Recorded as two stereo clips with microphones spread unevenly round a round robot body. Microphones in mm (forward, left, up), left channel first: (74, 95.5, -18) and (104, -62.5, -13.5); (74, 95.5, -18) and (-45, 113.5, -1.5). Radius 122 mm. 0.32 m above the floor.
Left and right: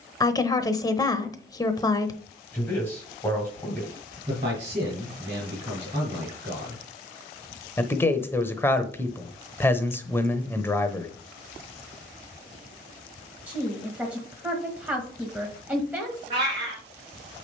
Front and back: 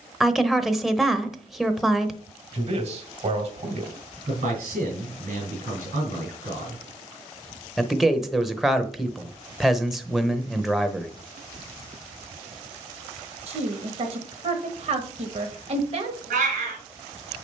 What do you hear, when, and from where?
0.2 s a woman speaking: 70° left, 0.9 m
2.5 s a man speaking: 175° left, 1.9 m
4.3 s a man speaking: 150° right, 4 m
7.8 s a man speaking: 60° left, 0.8 m
13.5 s a woman speaking: 160° right, 1.2 m
16.3 s a cat meowing: 150° right, 3 m